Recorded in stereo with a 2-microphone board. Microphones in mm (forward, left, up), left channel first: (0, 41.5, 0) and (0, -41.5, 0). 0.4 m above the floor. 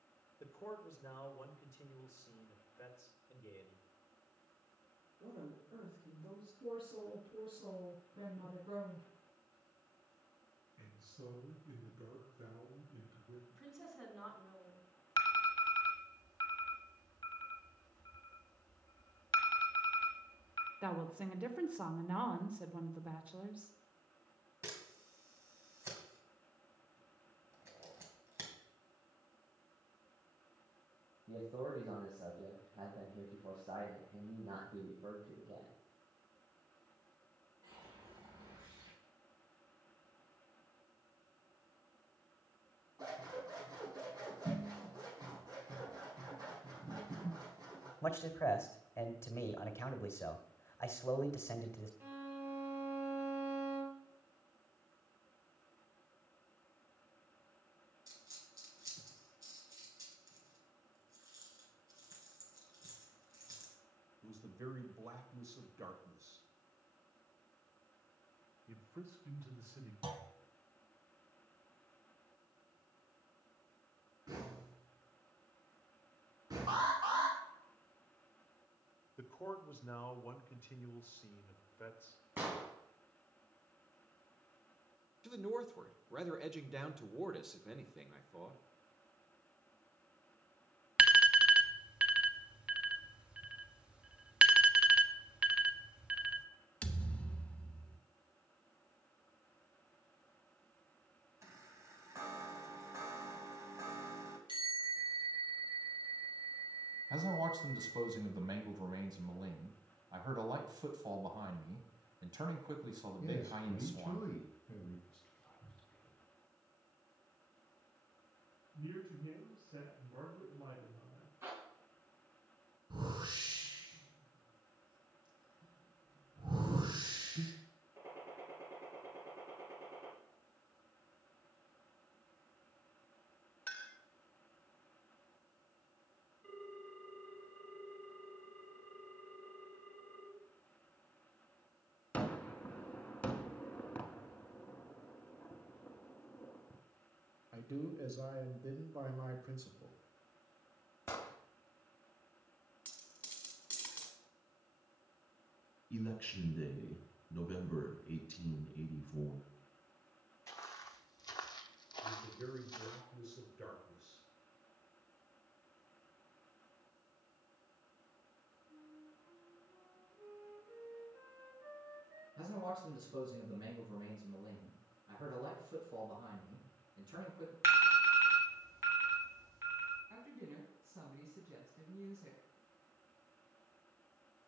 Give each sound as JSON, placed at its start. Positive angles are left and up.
{"t": 0.4, "sound": "a man speaking", "side_deg": 35, "distance_m": 1.2}
{"t": 5.2, "sound": "a woman speaking", "side_deg": -80, "distance_m": 5.0}
{"t": 6.6, "sound": "a woman speaking", "side_deg": -75, "distance_m": 6.0}
{"t": 10.8, "sound": "a man speaking", "side_deg": -55, "distance_m": 4.5}
{"t": 13.5, "sound": "a woman speaking", "side_deg": -5, "distance_m": 4.0}
{"t": 15.2, "sound": "an alarm", "side_deg": 50, "distance_m": 1.2}
{"t": 20.8, "sound": "a woman speaking", "side_deg": -15, "distance_m": 1.2}
{"t": 24.6, "sound": "a camera shutter", "side_deg": -30, "distance_m": 2.5}
{"t": 31.3, "sound": "a man speaking", "side_deg": -60, "distance_m": 2.0}
{"t": 37.6, "sound": "a whoosh", "side_deg": -55, "distance_m": 7.0}
{"t": 43.0, "sound": "scissors", "side_deg": -50, "distance_m": 3.5}
{"t": 48.0, "sound": "a man speaking", "side_deg": 30, "distance_m": 1.6}
{"t": 52.0, "sound": "a violin", "side_deg": -25, "distance_m": 1.6}
{"t": 58.1, "sound": "a dropped coin", "side_deg": -45, "distance_m": 3.0}
{"t": 64.2, "sound": "a man speaking", "side_deg": -40, "distance_m": 1.7}
{"t": 68.7, "sound": "a man speaking", "side_deg": -35, "distance_m": 1.1}
{"t": 70.0, "sound": "a clunk", "side_deg": -80, "distance_m": 1.2}
{"t": 74.3, "sound": "knocking", "side_deg": -50, "distance_m": 4.0}
{"t": 76.7, "sound": "an alarm", "side_deg": -65, "distance_m": 5.0}
{"t": 79.2, "sound": "a man speaking", "side_deg": 25, "distance_m": 1.2}
{"t": 82.4, "sound": "an explosion", "side_deg": -25, "distance_m": 3.5}
{"t": 85.2, "sound": "a man speaking", "side_deg": -5, "distance_m": 0.8}
{"t": 91.0, "sound": "an alarm", "side_deg": -15, "distance_m": 0.6}
{"t": 96.8, "sound": "a thud", "side_deg": 15, "distance_m": 1.1}
{"t": 101.4, "sound": "a chime", "side_deg": -35, "distance_m": 1.6}
{"t": 104.5, "sound": "a bell", "side_deg": -75, "distance_m": 6.0}
{"t": 107.1, "sound": "a man speaking", "side_deg": -55, "distance_m": 2.0}
{"t": 113.2, "sound": "a man speaking", "side_deg": 40, "distance_m": 1.6}
{"t": 115.1, "sound": "whispering", "side_deg": 10, "distance_m": 4.0}
{"t": 118.7, "sound": "a man speaking", "side_deg": -75, "distance_m": 5.5}
{"t": 121.4, "sound": "a zipper", "side_deg": -30, "distance_m": 3.5}
{"t": 122.9, "sound": "a whoosh", "side_deg": -65, "distance_m": 3.0}
{"t": 128.0, "sound": "a gunshot", "side_deg": -35, "distance_m": 3.5}
{"t": 133.7, "sound": "a clink", "side_deg": 20, "distance_m": 0.9}
{"t": 136.4, "sound": "a ringtone", "side_deg": 5, "distance_m": 4.5}
{"t": 142.1, "sound": "a gunshot", "side_deg": 20, "distance_m": 1.0}
{"t": 147.5, "sound": "a man speaking", "side_deg": -40, "distance_m": 2.0}
{"t": 151.1, "sound": "an explosion", "side_deg": 30, "distance_m": 1.1}
{"t": 152.8, "sound": "a dropped coin", "side_deg": 20, "distance_m": 1.7}
{"t": 155.9, "sound": "a man speaking", "side_deg": 15, "distance_m": 3.0}
{"t": 160.5, "sound": "footsteps", "side_deg": 35, "distance_m": 1.1}
{"t": 162.0, "sound": "a man speaking", "side_deg": -5, "distance_m": 5.0}
{"t": 168.7, "sound": "a flute", "side_deg": -35, "distance_m": 4.0}
{"t": 172.4, "sound": "a man speaking", "side_deg": -60, "distance_m": 6.0}
{"t": 177.6, "sound": "an alarm", "side_deg": -35, "distance_m": 2.5}
{"t": 180.1, "sound": "a woman speaking", "side_deg": -30, "distance_m": 2.5}